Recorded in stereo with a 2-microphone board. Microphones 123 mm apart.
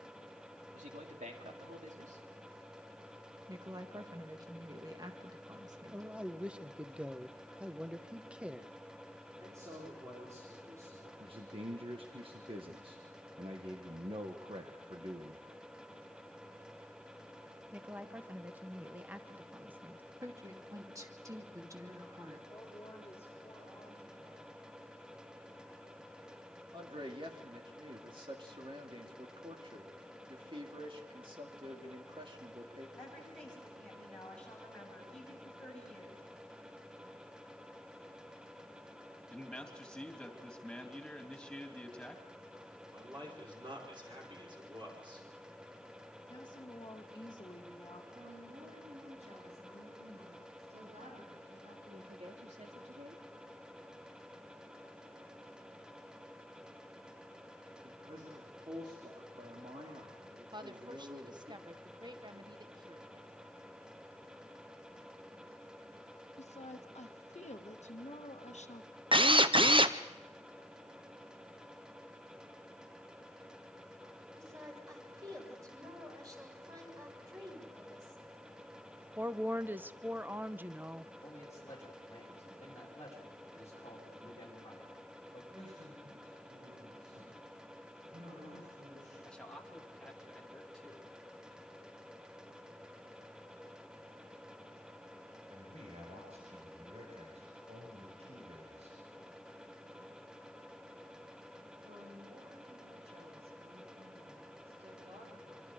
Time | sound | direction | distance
0.7 | a man speaking | 80° right | 3 m
3.5 | a woman speaking | 30° right (ahead or behind) | 1.8 m
5.9 | a man speaking | 10° right (ahead or behind) | 0.9 m
9.4 | a man speaking | 25° right (ahead or behind) | 4 m
11.2 | a man speaking | 45° right (ahead or behind) | 1.4 m
17.7 | a woman speaking | 15° right (ahead or behind) | 1.0 m
20.2 | a woman speaking | 25° right (ahead or behind) | 2.5 m
22.5 | a woman speaking | 20° left (ahead or behind) | 10 m
26.7 | a man speaking | 40° right (ahead or behind) | 2.5 m
33.0 | a woman speaking | 10° left (ahead or behind) | 8.5 m
39.3 | a man speaking | 5° left (ahead or behind) | 3 m
42.9 | a man speaking | 40° right (ahead or behind) | 5.5 m
46.3 | a woman speaking | 35° left (ahead or behind) | 2.5 m
48.1 | a woman speaking | 60° right (ahead or behind) | 9.5 m
51.8 | a woman speaking | 65° right (ahead or behind) | 3 m
57.8 | a man speaking | 40° right (ahead or behind) | 3 m
60.5 | a woman speaking | 35° right (ahead or behind) | 1.1 m
66.4 | a woman speaking | 65° left (ahead or behind) | 1.2 m
69.1 | a drill | 45° right (ahead or behind) | 0.7 m
74.4 | a woman speaking | 30° right (ahead or behind) | 5.5 m
79.2 | a woman speaking | 15° right (ahead or behind) | 0.7 m
81.2 | a man speaking | 25° left (ahead or behind) | 5.5 m
85.5 | a man speaking | 40° right (ahead or behind) | 9.5 m
89.2 | a man speaking | 10° left (ahead or behind) | 3 m
95.5 | a man speaking | 60° right (ahead or behind) | 5.5 m
101.8 | a woman speaking | 55° right (ahead or behind) | 6 m